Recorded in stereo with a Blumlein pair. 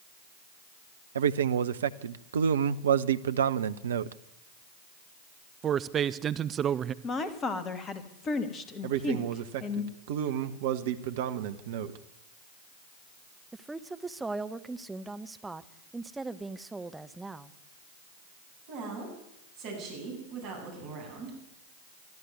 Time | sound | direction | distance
1.1 | a man speaking | 65° right | 0.8 m
5.6 | a man speaking | 25° right | 0.7 m
7.0 | a woman speaking | 25° left | 2.5 m
8.8 | a man speaking | 55° right | 1.3 m
13.5 | a woman speaking | 10° right | 1.1 m
18.7 | a woman speaking | 45° right | 9.5 m